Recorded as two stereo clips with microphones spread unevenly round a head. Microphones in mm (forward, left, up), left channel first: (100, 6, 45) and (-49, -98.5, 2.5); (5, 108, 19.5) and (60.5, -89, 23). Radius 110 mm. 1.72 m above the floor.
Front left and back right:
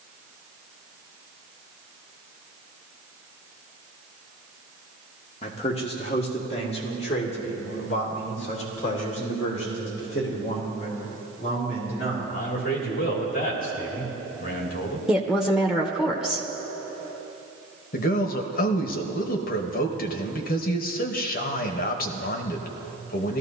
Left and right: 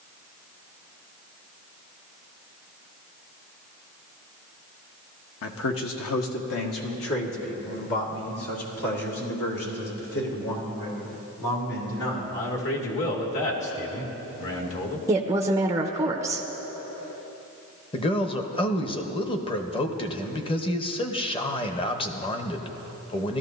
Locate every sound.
5.4 s a man speaking: 90° left, 1.0 m; by 12.2 s 100° left, 4.5 m
12.3 s a man speaking: 85° left, 2 m
15.1 s a woman speaking: 25° right, 0.6 m
17.9 s a man speaking: 45° left, 0.8 m